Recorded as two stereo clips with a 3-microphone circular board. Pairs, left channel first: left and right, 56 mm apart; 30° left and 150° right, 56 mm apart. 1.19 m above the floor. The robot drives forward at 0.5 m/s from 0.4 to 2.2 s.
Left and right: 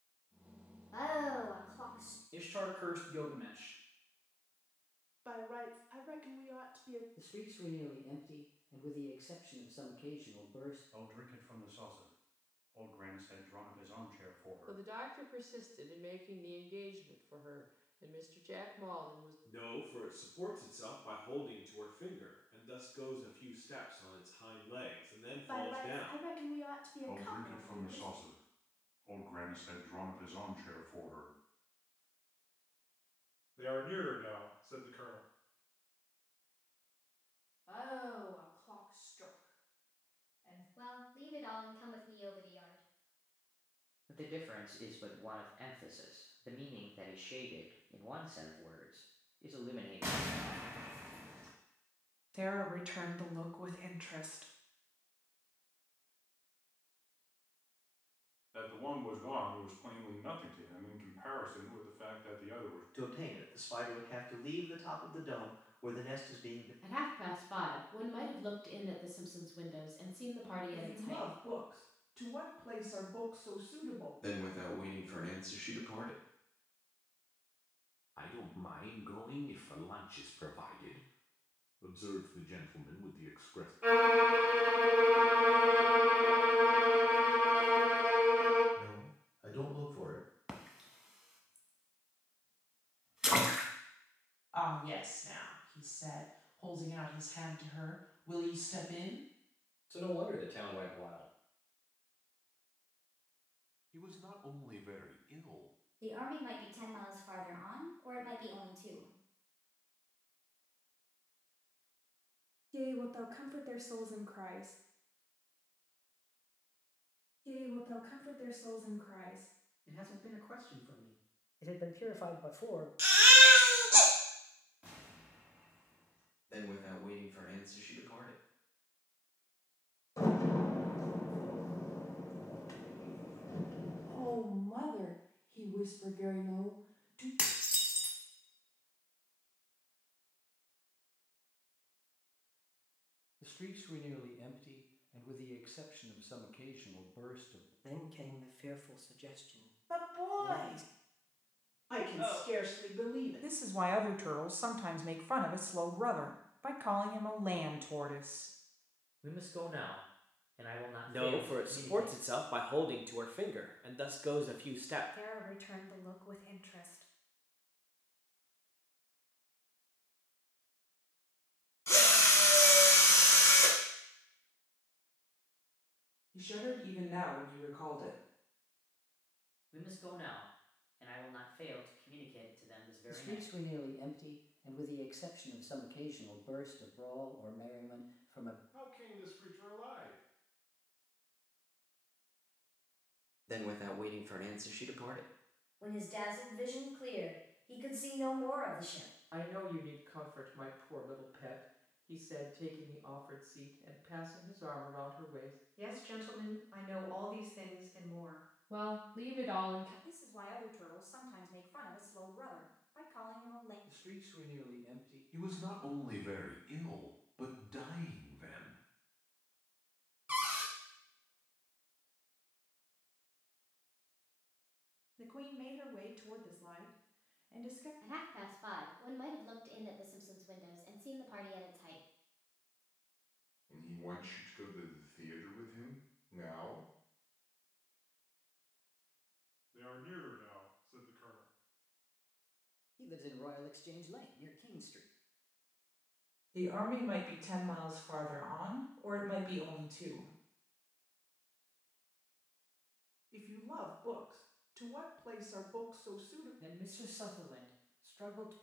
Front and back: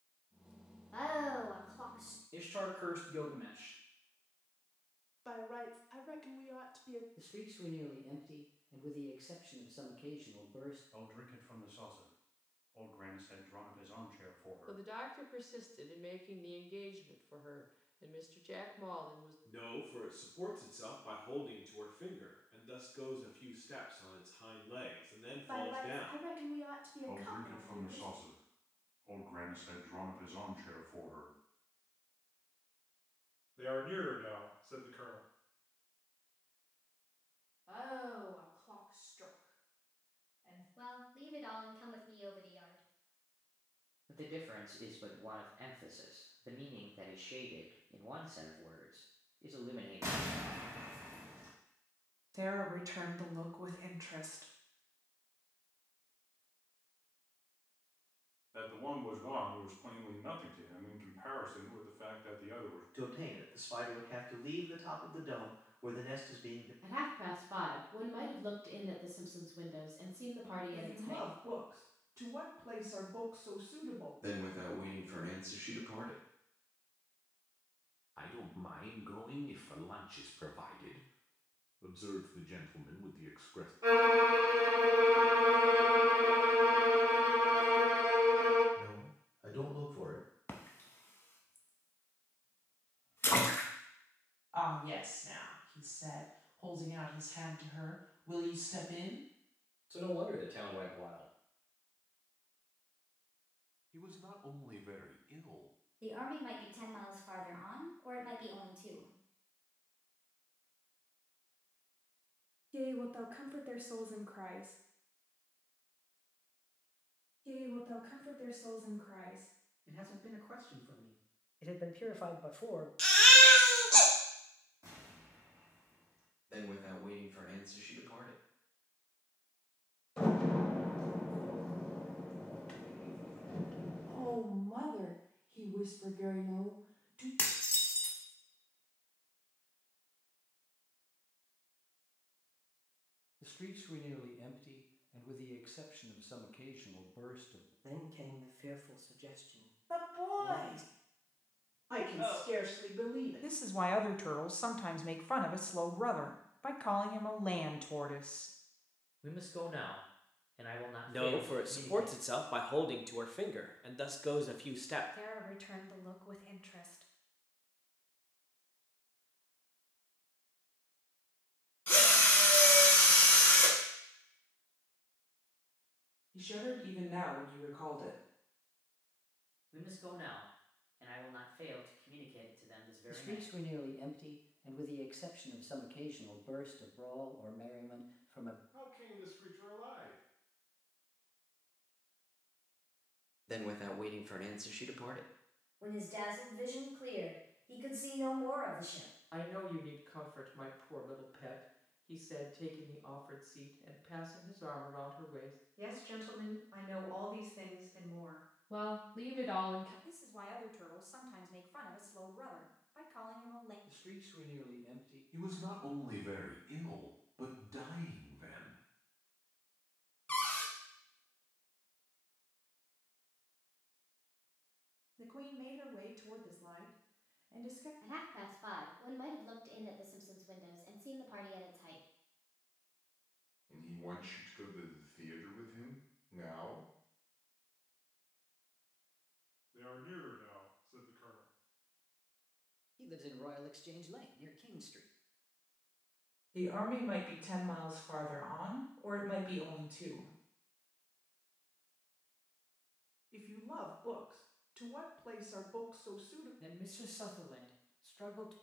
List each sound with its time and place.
0.9 s a woman speaking: 95° left, 1.2 m; by 2.2 s 125° left, 1.4 m
2.3 s a man speaking: 115° right, 1.4 m
5.2 s a woman speaking: 50° right, 0.6 m
7.2 s a man speaking: 120° left, 0.7 m
10.9 s a man speaking: 75° right, 1.7 m
14.7 s a woman speaking: 65° right, 0.6 m
19.4 s a man speaking: 110° left, 2 m
25.5 s a woman speaking: 155° left, 1.3 m
27.1 s a man speaking: 160° left, 2.5 m
33.6 s a man speaking: 110° left, 2.5 m
37.7 s a woman speaking: 145° left, 2.0 m
40.8 s a woman speaking: 125° left, 2 m
44.1 s a man speaking: 160° right, 0.7 m
50.0 s an explosion: 130° right, 1.6 m
52.3 s a woman speaking: 165° right, 0.9 m
58.5 s a man speaking: 165° right, 1.6 m
62.9 s a man speaking: 160° left, 2 m
66.8 s a woman speaking: straight behind, 1.2 m
70.7 s a woman speaking: straight behind, 1.4 m
74.2 s a man speaking: 170° left, 1.8 m
78.2 s a man speaking: 115° left, 0.6 m
83.8 s a violin: 150° right, 1.1 m
88.8 s a man speaking: 170° left, 2 m
90.5 s a splash: 15° right, 0.6 m
94.5 s a woman speaking: 155° left, 2.5 m
99.9 s a man speaking: 150° left, 1.9 m
103.9 s a man speaking: 130° right, 0.6 m
106.0 s a woman speaking: 80° right, 1.5 m
112.7 s a woman speaking: 90° right, 0.8 m
117.5 s a woman speaking: 145° left, 2.5 m
119.9 s a man speaking: 150° left, 2 m
121.6 s a man speaking: 100° left, 0.6 m
123.0 s a baby crying: 50° right, 0.8 m
124.8 s an explosion: 155° right, 1.9 m
126.5 s a man speaking: 140° left, 2.5 m
130.2 s a door slam: 105° left, 0.8 m
134.1 s a woman speaking: 145° left, 2.5 m
137.4 s dishes clattering: 30° right, 0.7 m
143.4 s a man speaking: 60° left, 0.6 m
147.8 s a man speaking: 175° right, 0.7 m
149.9 s laughter: 110° right, 1.9 m
151.9 s a woman speaking: 175° left, 1.8 m
153.4 s a woman speaking: 40° right, 0.6 m
159.2 s a man speaking: 50° right, 0.6 m
161.1 s a man speaking: 55° right, 0.6 m
165.1 s a woman speaking: 100° left, 0.8 m
171.9 s a drill: 80° left, 0.8 m
176.3 s a woman speaking: 135° left, 2 m
179.7 s a man speaking: 160° left, 1.4 m
183.1 s a man speaking: 100° left, 0.8 m
188.7 s a man speaking: 165° right, 1.7 m
193.5 s a man speaking: 70° right, 0.7 m
195.8 s a woman speaking: 165° left, 2 m
199.3 s a woman speaking: 60° right, 1.5 m
205.8 s a woman speaking: 155° right, 1.9 m
208.7 s a woman speaking: 60° right, 1.0 m
210.0 s a woman speaking: 120° left, 1.3 m
213.9 s a man speaking: 80° right, 1.2 m
215.3 s a man speaking: 165° right, 1.5 m
220.3 s a cupboard door: 30° right, 0.7 m
225.2 s a woman speaking: 165° right, 1.1 m
228.0 s a woman speaking: 125° right, 1.2 m
233.7 s a man speaking: 130° left, 1.6 m
239.7 s a man speaking: 155° right, 1.7 m
243.0 s a man speaking: 130° left, 0.7 m
246.5 s a woman speaking: 90° right, 1.7 m
253.3 s a woman speaking: 80° right, 1.1 m
256.6 s a man speaking: 55° right, 1.1 m